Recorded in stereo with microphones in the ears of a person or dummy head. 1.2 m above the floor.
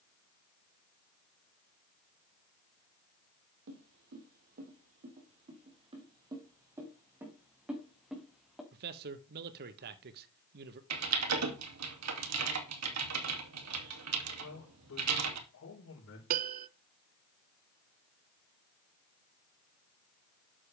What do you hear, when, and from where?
3.7 s footsteps: 45° right (ahead or behind), 1.9 m; by 8.6 s 5° left (ahead or behind), 3 m
8.7 s a man speaking: 55° right (ahead or behind), 1.1 m
10.9 s typing on a keyboard: 80° right, 2.5 m
14.4 s a man speaking: 70° left (ahead or behind), 5 m
16.3 s a piano: 50° right (ahead or behind), 0.6 m